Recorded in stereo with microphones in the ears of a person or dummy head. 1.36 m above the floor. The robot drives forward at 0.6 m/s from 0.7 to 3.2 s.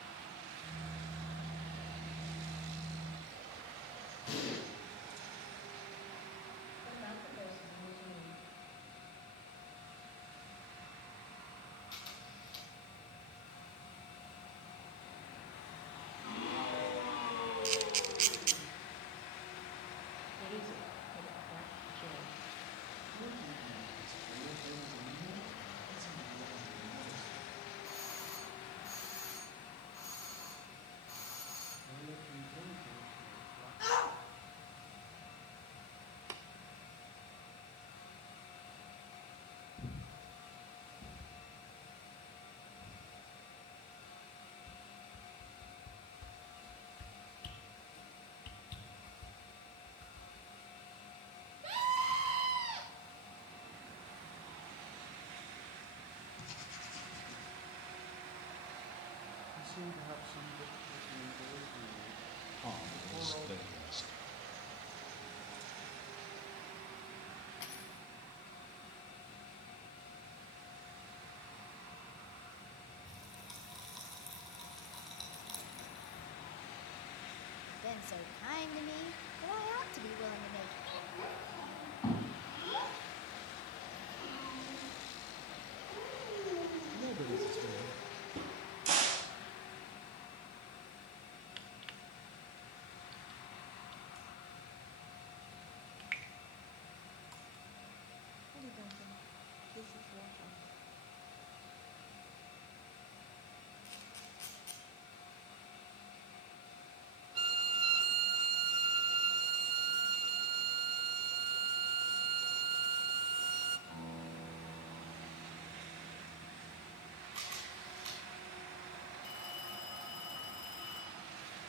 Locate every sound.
4.3 s an explosion: 55° left (ahead or behind), 6 m
6.8 s a woman speaking: 15° left (ahead or behind), 4.5 m
11.9 s a camera shutter: 20° left (ahead or behind), 3.5 m
16.2 s a scream: 55° left (ahead or behind), 2 m
17.6 s a camera shutter: 50° right (ahead or behind), 0.8 m
20.4 s a woman speaking: 5° left (ahead or behind), 2 m
23.1 s a man speaking: 60° right (ahead or behind), 2.5 m
27.9 s a doorbell: 15° left (ahead or behind), 3.5 m
31.9 s a man speaking: 25° right (ahead or behind), 2.5 m
33.8 s a shout: 65° left (ahead or behind), 1.9 m
36.3 s tapping: 20° right (ahead or behind), 0.6 m
39.8 s breathing: 15° left (ahead or behind), 0.7 m
45.1 s a whoosh: 50° left (ahead or behind), 2.0 m
51.6 s a scream: 40° right (ahead or behind), 2.5 m
56.4 s writing: 70° left (ahead or behind), 2.5 m
59.6 s a man speaking: 25° right (ahead or behind), 1.1 m
62.6 s a man speaking: 5° right (ahead or behind), 1.7 m
67.6 s cutlery clinking: 60° left (ahead or behind), 1.2 m
73.0 s a pop: centre (ahead or behind), 1.4 m
77.7 s a woman speaking: 85° left, 0.7 m
81.1 s a child speaking: 15° left (ahead or behind), 5 m
86.9 s a man speaking: 65° right (ahead or behind), 1.0 m
88.3 s a crack: 40° right (ahead or behind), 1.6 m
91.6 s crushing: 10° right (ahead or behind), 0.7 m
98.5 s a woman speaking: 20° right (ahead or behind), 1.0 m
103.8 s a camera shutter: 15° left (ahead or behind), 1.1 m
107.3 s a violin: 35° right (ahead or behind), 0.7 m
113.9 s a guitar: 70° right (ahead or behind), 6 m
117.3 s a camera shutter: 40° right (ahead or behind), 5 m
119.2 s a phone ringing: 40° left (ahead or behind), 7.5 m